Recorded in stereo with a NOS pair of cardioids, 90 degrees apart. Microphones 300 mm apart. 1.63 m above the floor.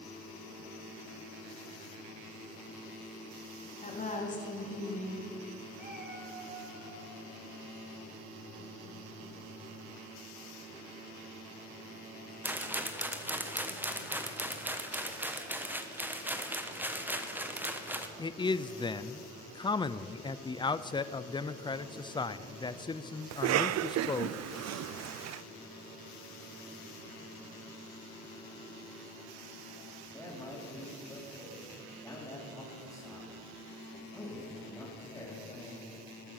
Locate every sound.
3.8 s a woman speaking: 25° left, 3.5 m
5.8 s a cat meowing: 35° right, 3.5 m
12.4 s a rattle: 5° right, 1.2 m
18.2 s a man speaking: 15° left, 0.6 m
23.3 s a cough: 60° right, 0.5 m
30.1 s a man speaking: 10° left, 4.5 m